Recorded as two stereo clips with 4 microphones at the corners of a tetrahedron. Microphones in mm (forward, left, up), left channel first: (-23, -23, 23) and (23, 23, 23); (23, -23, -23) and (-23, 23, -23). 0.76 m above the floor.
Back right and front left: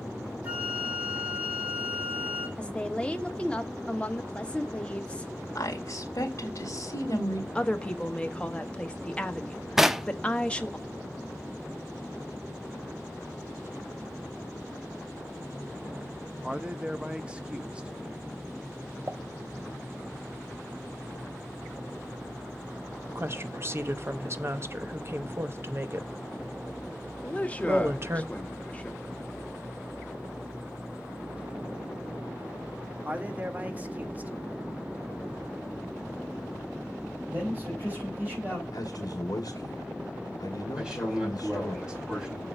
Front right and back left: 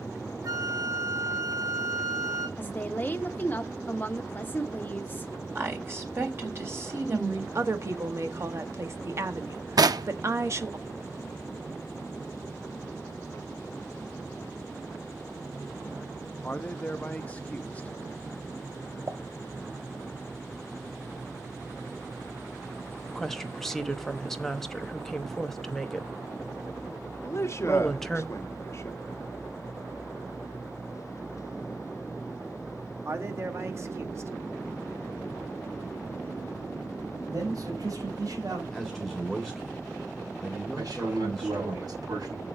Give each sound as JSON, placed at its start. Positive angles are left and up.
{"t": 0.4, "sound": "a flute", "azimuth_deg": 110, "distance_m": 2.5}
{"t": 2.6, "sound": "a woman speaking", "azimuth_deg": -75, "distance_m": 0.9}
{"t": 5.5, "sound": "a woman speaking", "azimuth_deg": -175, "distance_m": 3.5}
{"t": 7.5, "sound": "a woman speaking", "azimuth_deg": 160, "distance_m": 1.2}
{"t": 9.8, "sound": "knocking", "azimuth_deg": 130, "distance_m": 0.6}
{"t": 16.4, "sound": "a man speaking", "azimuth_deg": -10, "distance_m": 0.5}
{"t": 19.1, "sound": "a pop", "azimuth_deg": 95, "distance_m": 0.6}
{"t": 23.1, "sound": "a woman speaking", "azimuth_deg": 35, "distance_m": 0.9}
{"t": 27.2, "sound": "a man speaking", "azimuth_deg": -70, "distance_m": 1.0}
{"t": 33.0, "sound": "a man speaking", "azimuth_deg": 105, "distance_m": 1.4}
{"t": 37.3, "sound": "a man speaking", "azimuth_deg": 110, "distance_m": 4.5}
{"t": 38.7, "sound": "a man speaking", "azimuth_deg": -135, "distance_m": 2.0}
{"t": 40.8, "sound": "a man speaking", "azimuth_deg": 125, "distance_m": 5.0}